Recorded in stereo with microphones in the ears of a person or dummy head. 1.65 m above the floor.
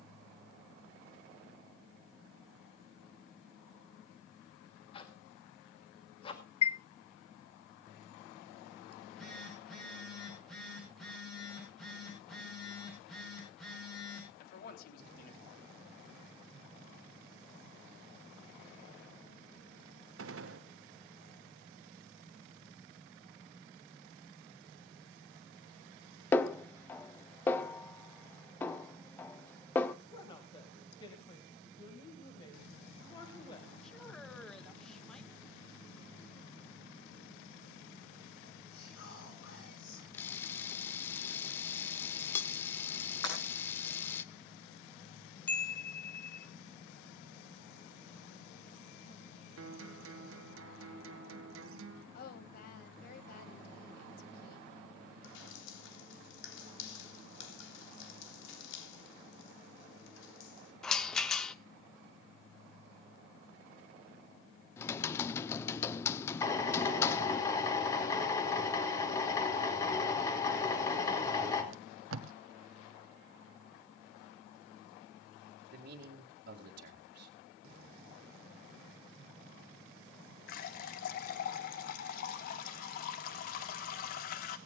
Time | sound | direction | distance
4.9 | a zipper | 30° left (ahead or behind) | 2 m
6.6 | a chime | 35° left (ahead or behind) | 0.7 m
8.9 | a phone buzzing | 5° left (ahead or behind) | 5.5 m
14.4 | a man speaking | 55° left (ahead or behind) | 3 m
20.2 | a gunshot | 85° right | 0.8 m
26.3 | a snare drum | 15° left (ahead or behind) | 0.6 m
30.1 | a woman speaking | 25° left (ahead or behind) | 1.9 m
33.8 | a woman speaking | 5° left (ahead or behind) | 1.5 m
38.7 | whispering | 80° left | 7 m
40.1 | a camera shutter | 15° left (ahead or behind) | 0.6 m
43.2 | breaking glass | 20° left (ahead or behind) | 4.5 m
45.5 | a chime | 10° left (ahead or behind) | 1.3 m
49.6 | a guitar | 80° right | 0.8 m
52.1 | a woman speaking | 55° left (ahead or behind) | 1.9 m
55.2 | dripping | 75° left (ahead or behind) | 3 m
60.8 | a rattle | 5° left (ahead or behind) | 0.7 m
64.8 | typing on a keyboard | 15° left (ahead or behind) | 0.5 m
66.4 | a drill | 20° left (ahead or behind) | 2 m
71.7 | tape being pulled | 75° right (ahead or behind) | 0.9 m
75.7 | a man speaking | 55° right (ahead or behind) | 1.9 m
80.5 | a running tap | 50° left (ahead or behind) | 1.2 m